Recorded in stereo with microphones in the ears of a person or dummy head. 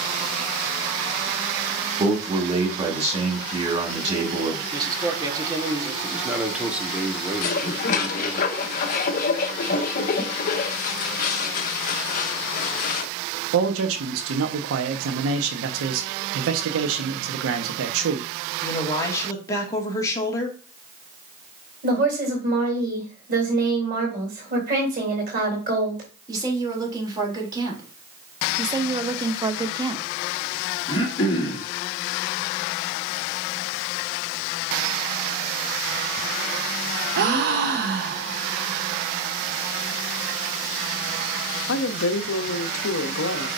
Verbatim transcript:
Both were laid by the same gear on the table of... This is Clark Hansen coming? It's not until some days later. All judgments do not require examination, that is, investigation into the grounds of their truth. You know why she looked back over her shoulder? The horses of Marley, those neighing marbles, were prancing in a cloud of gold. You say you were looking for a good camp. You say you were looking for a good camp. I am ready for a tour of Glen.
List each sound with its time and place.
2.0 s a man speaking: 25° right (ahead or behind), 2 m
4.7 s a man speaking: 25° right (ahead or behind), 1.7 m
6.0 s a man speaking: 5° right (ahead or behind), 1.4 m
7.4 s dishes clattering: 50° left (ahead or behind), 1.2 m
13.5 s a man speaking: 80° right, 1.1 m
18.6 s a man speaking: 20° left (ahead or behind), 2 m
21.8 s a woman speaking: 45° right (ahead or behind), 3.5 m
26.3 s a woman speaking: 25° right (ahead or behind), 3 m
28.6 s a woman speaking: 15° right (ahead or behind), 0.7 m
30.9 s throat clearing: 25° left (ahead or behind), 3.5 m
37.1 s a gasp: 50° right (ahead or behind), 1.0 m
41.7 s a woman speaking: 85° left, 0.8 m